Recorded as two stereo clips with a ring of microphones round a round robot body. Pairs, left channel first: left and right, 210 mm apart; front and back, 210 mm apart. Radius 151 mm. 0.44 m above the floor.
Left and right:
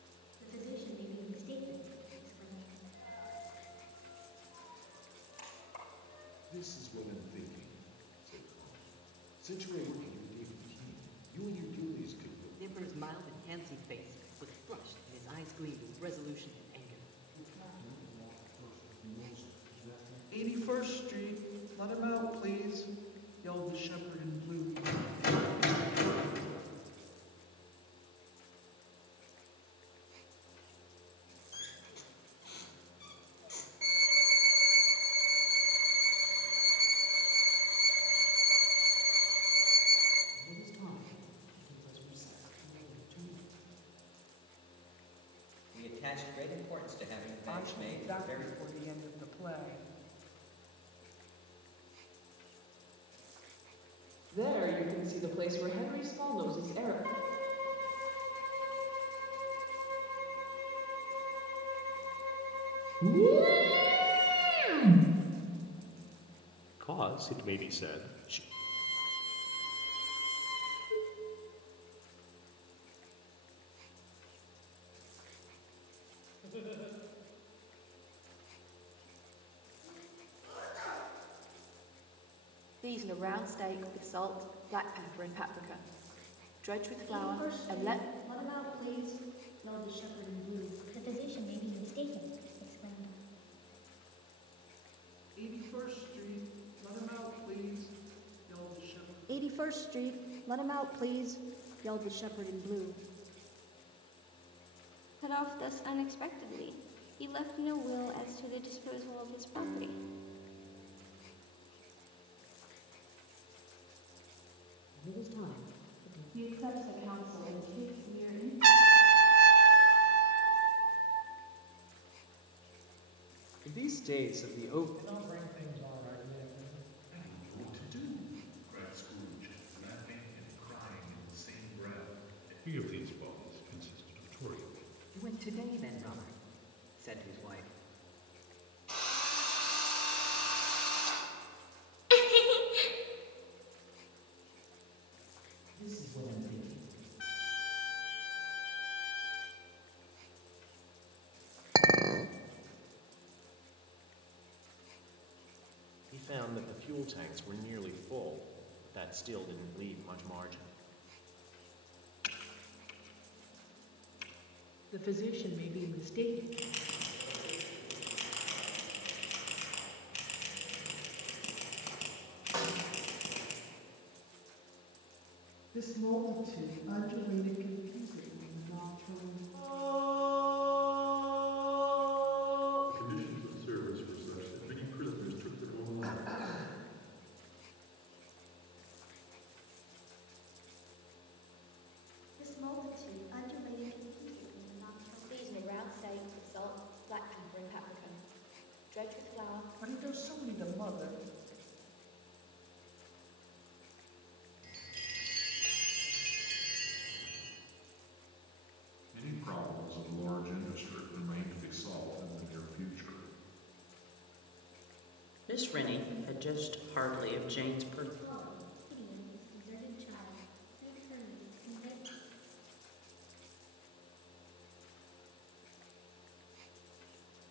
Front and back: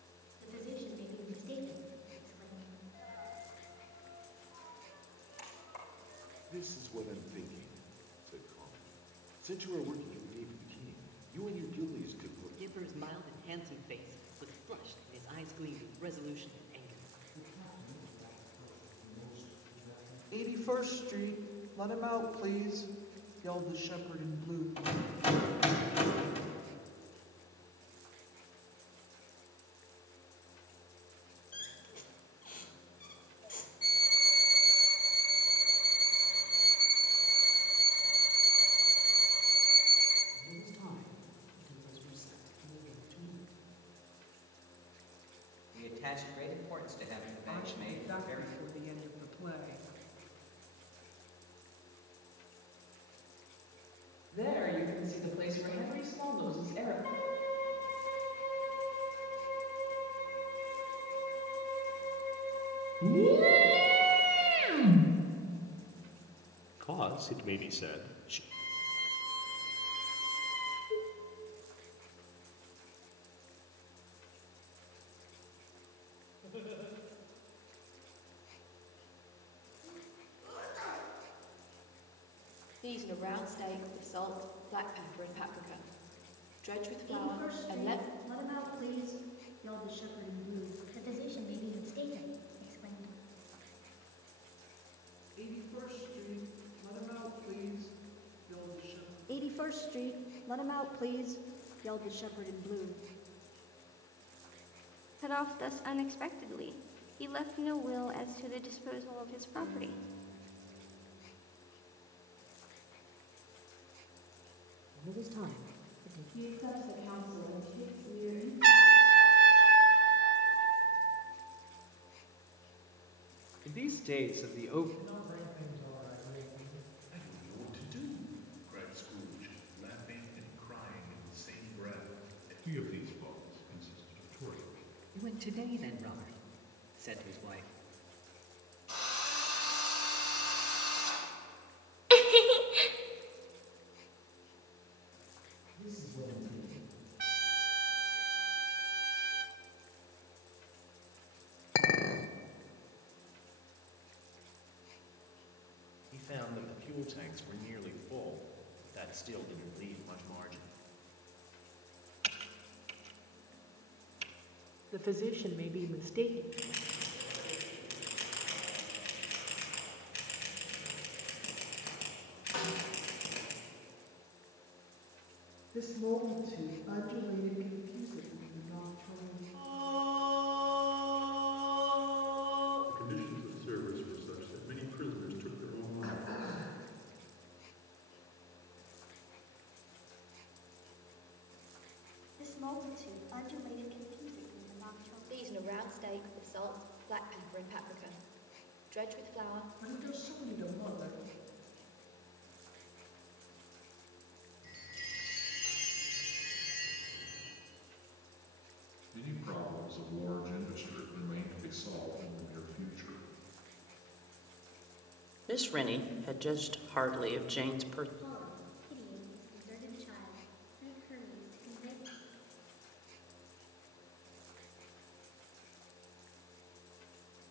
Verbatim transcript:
The physician may be mistaken. Explain. This is what I'm thinking, said Colin. Since you are working in the Navy team, you and your Julius could work. Dipper's mild and handsome face was flushed, and his eyes gleamed with resolution and anger. eighty-first Street, let him out, please, yelled the shepherd in blue. We attached great importance to having the match made very before the end of the play. There you can see the place where Henry Smallnose is Eric. Cause, it may be said, she Season a round steak with salt, black pepper, and paprika. Dredge with flour and let. Let him out, please, yelled the shepherd in blue. The physician may be mistaken, explained. eighty-first Street, let him out, please, yelled the shepherd. eighty-first Street, let him out, please, yelled the shepherd in blue. Cut off thus unexpectedly, he left no will as to the disposal of his property. It was time. He accepts the counsel and takes Lear in. In these days of the open. I don't know what to do, cried Scrooge, laughing and crying in the same breath. Three of these bottles consist of Tory. You went today then, brother, said to his wife. This is what I'm thinking. He found that the fuel tanks were nearly full, but that still didn't leave much margin. The physician may be mistaken. This multitude undulated confusedly in the nocturnal. The conditions of service were such that many prisoners took their own lives. This multitude undulated confusedly in the nocturnal. Season a round steak with salt, black pepper, and paprika. Dredge with flour. But if there's only the mother. Many problems of large industry remain to be solved in the near future. Miss Rennie had judged hardly of Jane's person. Pitying his deserted child, begged Hermes to convey him.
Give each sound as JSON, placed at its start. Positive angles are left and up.
{"t": 0.4, "sound": "a woman speaking", "azimuth_deg": 45, "distance_m": 5.0}
{"t": 2.9, "sound": "a dropped coin", "azimuth_deg": 35, "distance_m": 5.0}
{"t": 6.5, "sound": "a man speaking", "azimuth_deg": 100, "distance_m": 1.3}
{"t": 12.6, "sound": "a man speaking", "azimuth_deg": -160, "distance_m": 0.9}
{"t": 17.3, "sound": "a man speaking", "azimuth_deg": -40, "distance_m": 5.5}
{"t": 20.3, "sound": "a woman speaking", "azimuth_deg": 70, "distance_m": 1.9}
{"t": 24.8, "sound": "a rattle", "azimuth_deg": 55, "distance_m": 2.5}
{"t": 31.5, "sound": "a squeak", "azimuth_deg": 50, "distance_m": 1.5}
{"t": 33.8, "sound": "a violin", "azimuth_deg": -35, "distance_m": 1.3}
{"t": 40.3, "sound": "a man speaking", "azimuth_deg": 40, "distance_m": 3.5}
{"t": 45.7, "sound": "a man speaking", "azimuth_deg": 35, "distance_m": 2.5}
{"t": 47.5, "sound": "a woman speaking", "azimuth_deg": 15, "distance_m": 2.5}
{"t": 54.3, "sound": "a woman speaking", "azimuth_deg": -30, "distance_m": 1.7}
{"t": 57.0, "sound": "a violin", "azimuth_deg": -15, "distance_m": 3.0}
{"t": 63.0, "sound": "a scream", "azimuth_deg": -145, "distance_m": 1.4}
{"t": 66.8, "sound": "a man speaking", "azimuth_deg": 45, "distance_m": 1.0}
{"t": 68.5, "sound": "a violin", "azimuth_deg": 25, "distance_m": 3.0}
{"t": 70.9, "sound": "dishes clattering", "azimuth_deg": 65, "distance_m": 4.5}
{"t": 76.4, "sound": "laughter", "azimuth_deg": 50, "distance_m": 2.0}
{"t": 79.8, "sound": "a sneeze", "azimuth_deg": 45, "distance_m": 4.0}
{"t": 82.8, "sound": "a woman speaking", "azimuth_deg": -20, "distance_m": 1.3}
{"t": 87.1, "sound": "a woman speaking", "azimuth_deg": 20, "distance_m": 4.5}
{"t": 90.9, "sound": "a woman speaking", "azimuth_deg": 35, "distance_m": 3.0}
{"t": 95.4, "sound": "a woman speaking", "azimuth_deg": -5, "distance_m": 4.5}
{"t": 99.3, "sound": "a woman speaking", "azimuth_deg": -45, "distance_m": 0.7}
{"t": 105.2, "sound": "a woman speaking", "azimuth_deg": 75, "distance_m": 0.8}
{"t": 109.5, "sound": "a guitar", "azimuth_deg": -30, "distance_m": 2.5}
{"t": 115.0, "sound": "a man speaking", "azimuth_deg": 125, "distance_m": 0.9}
{"t": 116.3, "sound": "a woman speaking", "azimuth_deg": -10, "distance_m": 3.0}
{"t": 118.6, "sound": "a trumpet", "azimuth_deg": -125, "distance_m": 0.7}
{"t": 123.7, "sound": "a man speaking", "azimuth_deg": 70, "distance_m": 0.7}
{"t": 125.0, "sound": "a man speaking", "azimuth_deg": -40, "distance_m": 3.0}
{"t": 127.1, "sound": "a man speaking", "azimuth_deg": 45, "distance_m": 5.5}
{"t": 132.7, "sound": "a man speaking", "azimuth_deg": -55, "distance_m": 2.5}
{"t": 135.2, "sound": "a man speaking", "azimuth_deg": 170, "distance_m": 0.9}
{"t": 138.9, "sound": "a drill", "azimuth_deg": 5, "distance_m": 6.0}
{"t": 142.1, "sound": "a giggle", "azimuth_deg": 95, "distance_m": 1.0}
{"t": 145.8, "sound": "a man speaking", "azimuth_deg": -35, "distance_m": 2.5}
{"t": 147.2, "sound": "a trumpet", "azimuth_deg": 140, "distance_m": 0.8}
{"t": 151.8, "sound": "a clink", "azimuth_deg": -20, "distance_m": 0.5}
{"t": 156.1, "sound": "a man speaking", "azimuth_deg": -35, "distance_m": 1.2}
{"t": 162.2, "sound": "typing on a keyboard", "azimuth_deg": 115, "distance_m": 0.8}
{"t": 164.9, "sound": "a woman speaking", "azimuth_deg": 105, "distance_m": 1.1}
{"t": 166.5, "sound": "a bell", "azimuth_deg": 35, "distance_m": 3.0}
{"t": 172.5, "sound": "a snare drum", "azimuth_deg": -20, "distance_m": 1.9}
{"t": 175.7, "sound": "a woman speaking", "azimuth_deg": 35, "distance_m": 4.5}
{"t": 179.5, "sound": "singing", "azimuth_deg": 165, "distance_m": 1.1}
{"t": 182.9, "sound": "a man speaking", "azimuth_deg": 45, "distance_m": 5.5}
{"t": 186.0, "sound": "throat clearing", "azimuth_deg": 0, "distance_m": 3.0}
{"t": 192.4, "sound": "a woman speaking", "azimuth_deg": 60, "distance_m": 3.0}
{"t": 195.3, "sound": "a woman speaking", "azimuth_deg": 140, "distance_m": 1.3}
{"t": 199.8, "sound": "a man speaking", "azimuth_deg": -10, "distance_m": 2.5}
{"t": 204.6, "sound": "a chime", "azimuth_deg": -40, "distance_m": 3.0}
{"t": 209.1, "sound": "a man speaking", "azimuth_deg": 10, "distance_m": 5.0}
{"t": 215.5, "sound": "a woman speaking", "azimuth_deg": 90, "distance_m": 1.4}
{"t": 218.2, "sound": "a woman speaking", "azimuth_deg": 35, "distance_m": 5.5}
{"t": 222.0, "sound": "a squeak", "azimuth_deg": -35, "distance_m": 4.0}